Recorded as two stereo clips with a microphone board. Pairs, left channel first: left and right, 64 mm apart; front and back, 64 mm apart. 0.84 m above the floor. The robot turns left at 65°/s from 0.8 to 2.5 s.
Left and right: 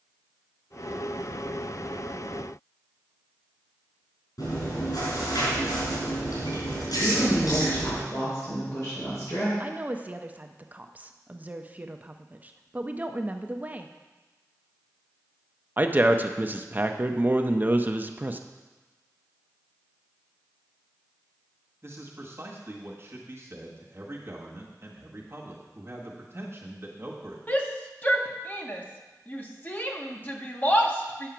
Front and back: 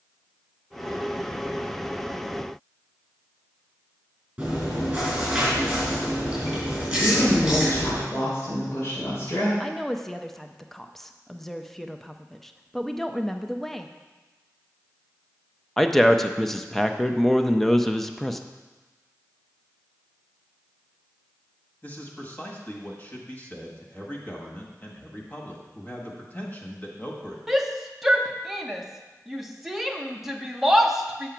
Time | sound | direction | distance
4.4 | chewing | 105° left | 5 m
7.0 | a woman speaking | 50° left | 3 m
9.6 | a woman speaking | 80° right | 0.5 m
15.8 | a man speaking | 80° right | 0.5 m
21.8 | a man speaking | 50° right | 1.7 m
27.5 | a shout | 100° left | 1.0 m